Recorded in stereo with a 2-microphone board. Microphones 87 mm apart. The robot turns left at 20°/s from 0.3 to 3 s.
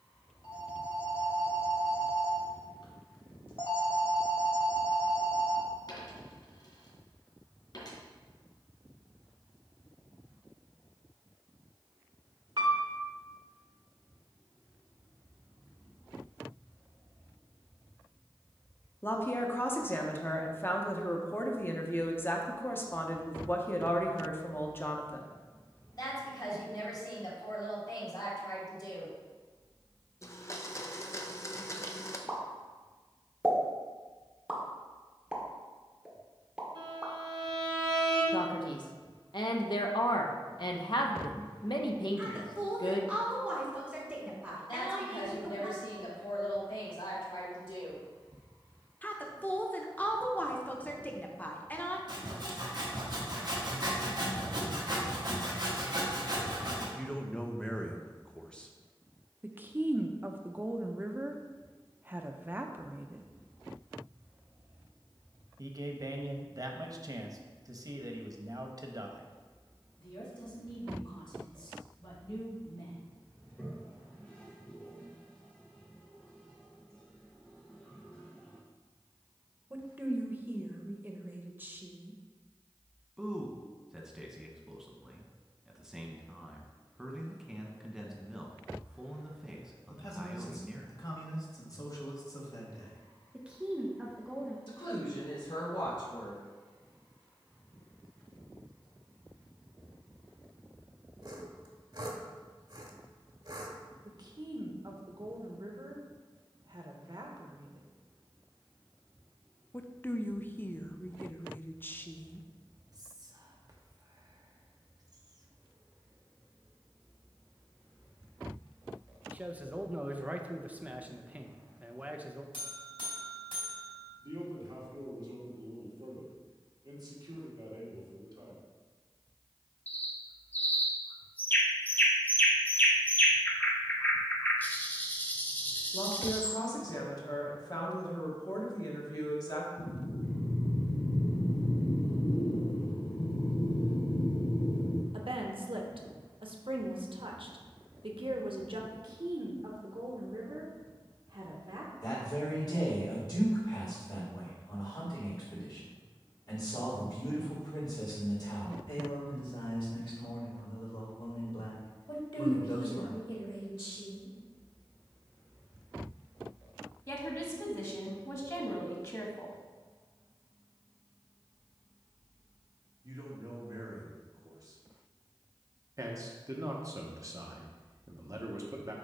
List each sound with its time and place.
0.4 s a phone ringing: 120° left, 2.5 m; by 5.7 s 70° left, 2.5 m
5.9 s a dropped coin: 55° left (ahead or behind), 2.5 m
12.6 s a piano: 60° right (ahead or behind), 0.8 m
19.0 s a woman speaking: 25° left (ahead or behind), 0.8 m
26.0 s a woman speaking: 45° left (ahead or behind), 2 m
30.2 s a blender: 35° left (ahead or behind), 0.6 m
32.3 s a pop: 15° right (ahead or behind), 1.3 m
36.8 s a violin: 75° right (ahead or behind), 3 m
38.3 s a man speaking: 55° left (ahead or behind), 0.9 m
42.2 s a woman speaking: 15° right (ahead or behind), 2 m
44.7 s a woman speaking: 70° left (ahead or behind), 2.5 m
49.0 s a woman speaking: 20° left (ahead or behind), 0.9 m
52.1 s sawing: 55° right (ahead or behind), 1.6 m
57.0 s a man speaking: 10° left (ahead or behind), 0.8 m
59.4 s a woman speaking: 20° right (ahead or behind), 0.5 m
65.6 s a man speaking: 40° right (ahead or behind), 0.8 m
70.0 s a woman speaking: 60° left (ahead or behind), 2.5 m
73.4 s a toilet flushing: 10° left (ahead or behind), 1.5 m
79.7 s a woman speaking: 20° right (ahead or behind), 0.8 m
83.2 s a man speaking: 5° right (ahead or behind), 1.1 m
89.9 s a man speaking: 40° left (ahead or behind), 1.6 m
93.3 s a woman speaking: 10° right (ahead or behind), 0.8 m
94.7 s a woman speaking: 75° left (ahead or behind), 3 m
101.2 s sawing: 55° right (ahead or behind), 1.1 m
104.0 s a woman speaking: 50° right (ahead or behind), 1.1 m
109.7 s a woman speaking: 25° left (ahead or behind), 0.6 m
112.9 s whispering: 45° right (ahead or behind), 1.2 m
119.3 s a man speaking: 15° right (ahead or behind), 0.6 m
122.5 s a buzzer: 75° left (ahead or behind), 1.9 m
124.2 s a man speaking: 50° right (ahead or behind), 2.5 m
129.9 s a bird: 20° left (ahead or behind), 0.9 m
135.9 s a woman speaking: 50° left (ahead or behind), 1.6 m
139.8 s breathing: 60° left (ahead or behind), 0.5 m
145.1 s a woman speaking: 80° right, 1.0 m
148.9 s a woman speaking: 55° right (ahead or behind), 1.0 m
152.0 s a man speaking: 55° left (ahead or behind), 2.5 m
158.9 s a man speaking: 80° left, 3 m
162.1 s a woman speaking: 65° left (ahead or behind), 2 m
167.1 s a woman speaking: 40° left (ahead or behind), 1.3 m
173.0 s a man speaking: 45° right (ahead or behind), 1.7 m
176.0 s a man speaking: 35° right (ahead or behind), 0.9 m